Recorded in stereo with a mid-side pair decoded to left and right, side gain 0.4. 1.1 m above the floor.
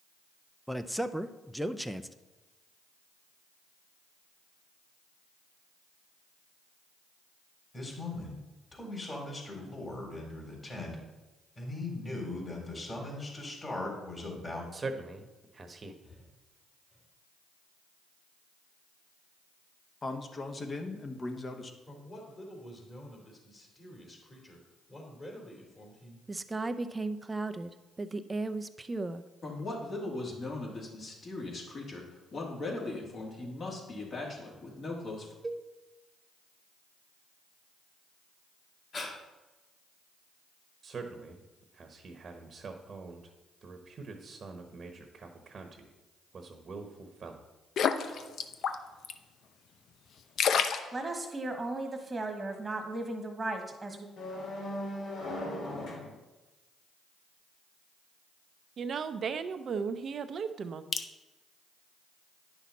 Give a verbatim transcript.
But at supper, Joe chanced, This moment, Toby saw Mister Lord enter the tent, and he knew that the summons to start was about. Certainly, as he. Hans draws it in and brings out his. From what little was known of this mysterious creature, one readily informed him. The sky became clouded, but the air was pure. From what little was known of this mysterious creature, one readily informed he must be a bachelor with no close friends. Certainly, as he had himself owned, the reputed son of Major Cavalcanti was a willful fellow. Let us fear only the failure of not living the right as we... You know, Daniel Boone, he had lived among...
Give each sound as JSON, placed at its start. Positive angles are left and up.
{"t": 0.7, "sound": "a man speaking", "azimuth_deg": 0, "distance_m": 0.5}
{"t": 7.7, "sound": "a man speaking", "azimuth_deg": 30, "distance_m": 3.5}
{"t": 14.7, "sound": "a man speaking", "azimuth_deg": -35, "distance_m": 1.1}
{"t": 16.0, "sound": "breathing", "azimuth_deg": 40, "distance_m": 4.0}
{"t": 20.0, "sound": "a man speaking", "azimuth_deg": 35, "distance_m": 1.3}
{"t": 21.9, "sound": "a man speaking", "azimuth_deg": 30, "distance_m": 3.0}
{"t": 26.3, "sound": "a woman speaking", "azimuth_deg": -25, "distance_m": 0.6}
{"t": 29.4, "sound": "a man speaking", "azimuth_deg": 50, "distance_m": 3.0}
{"t": 35.4, "sound": "a cowbell", "azimuth_deg": -25, "distance_m": 0.8}
{"t": 38.9, "sound": "breathing", "azimuth_deg": 50, "distance_m": 2.0}
{"t": 40.8, "sound": "a man speaking", "azimuth_deg": -50, "distance_m": 1.1}
{"t": 47.8, "sound": "a splash", "azimuth_deg": 65, "distance_m": 0.6}
{"t": 50.9, "sound": "a woman speaking", "azimuth_deg": -25, "distance_m": 1.3}
{"t": 54.2, "sound": "a squeak", "azimuth_deg": 70, "distance_m": 2.5}
{"t": 58.8, "sound": "a woman speaking", "azimuth_deg": -55, "distance_m": 0.7}
{"t": 60.9, "sound": "dripping", "azimuth_deg": 50, "distance_m": 0.6}